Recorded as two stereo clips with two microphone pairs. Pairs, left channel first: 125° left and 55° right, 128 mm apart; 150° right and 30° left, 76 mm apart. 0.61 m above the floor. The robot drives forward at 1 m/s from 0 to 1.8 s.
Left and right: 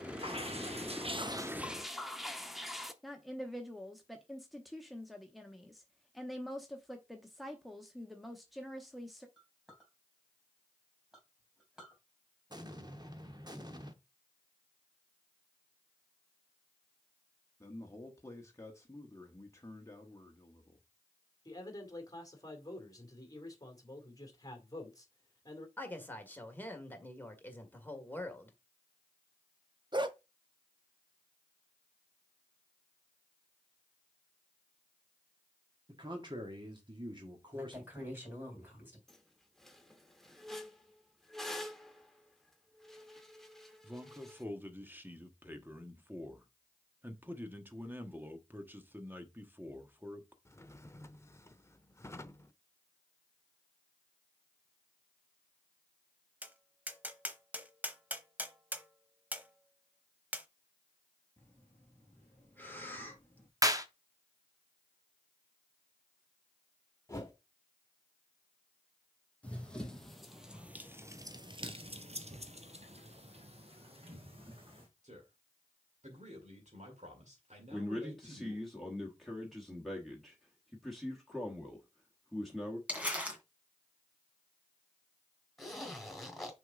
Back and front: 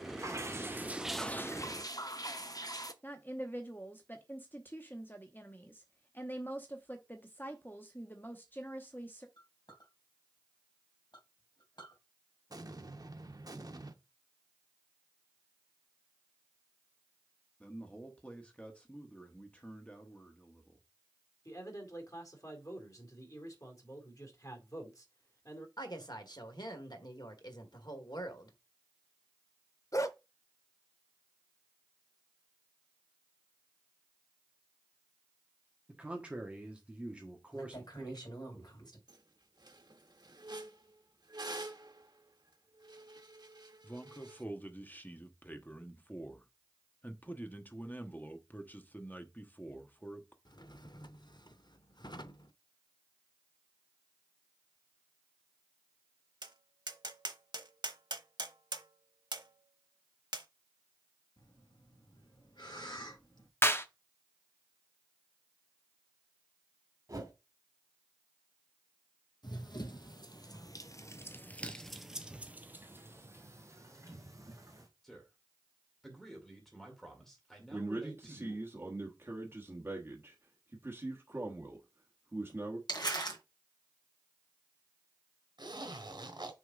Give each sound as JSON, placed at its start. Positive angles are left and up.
{"t": 0.2, "sound": "dripping", "azimuth_deg": -20, "distance_m": 1.2}
{"t": 3.0, "sound": "a woman speaking", "azimuth_deg": -145, "distance_m": 0.8}
{"t": 9.4, "sound": "a clink", "azimuth_deg": -140, "distance_m": 2.5}
{"t": 12.5, "sound": "an explosion", "azimuth_deg": 0, "distance_m": 0.8}
{"t": 17.6, "sound": "a man speaking", "azimuth_deg": 160, "distance_m": 1.0}
{"t": 21.4, "sound": "a man speaking", "azimuth_deg": 180, "distance_m": 2.0}
{"t": 25.8, "sound": "a woman speaking", "azimuth_deg": -160, "distance_m": 1.6}
{"t": 29.9, "sound": "a dog barking", "azimuth_deg": -110, "distance_m": 0.7}
{"t": 35.9, "sound": "a man speaking", "azimuth_deg": -40, "distance_m": 1.4}
{"t": 37.5, "sound": "a woman speaking", "azimuth_deg": -130, "distance_m": 3.5}
{"t": 39.1, "sound": "a squeak", "azimuth_deg": 35, "distance_m": 1.0}
{"t": 43.8, "sound": "a man speaking", "azimuth_deg": -115, "distance_m": 0.9}
{"t": 50.5, "sound": "a drawer", "azimuth_deg": -165, "distance_m": 0.5}
{"t": 56.4, "sound": "tapping", "azimuth_deg": 20, "distance_m": 0.9}
{"t": 61.4, "sound": "breathing", "azimuth_deg": -160, "distance_m": 2.0}
{"t": 63.6, "sound": "a clap", "azimuth_deg": -105, "distance_m": 0.8}
{"t": 67.1, "sound": "a whoosh", "azimuth_deg": 55, "distance_m": 1.5}
{"t": 69.4, "sound": "running footsteps", "azimuth_deg": -155, "distance_m": 1.7}
{"t": 75.0, "sound": "a man speaking", "azimuth_deg": -65, "distance_m": 2.0}
{"t": 77.7, "sound": "a man speaking", "azimuth_deg": 35, "distance_m": 1.3}
{"t": 82.9, "sound": "crumpling", "azimuth_deg": -135, "distance_m": 2.5}
{"t": 85.6, "sound": "a zipper", "azimuth_deg": 35, "distance_m": 1.9}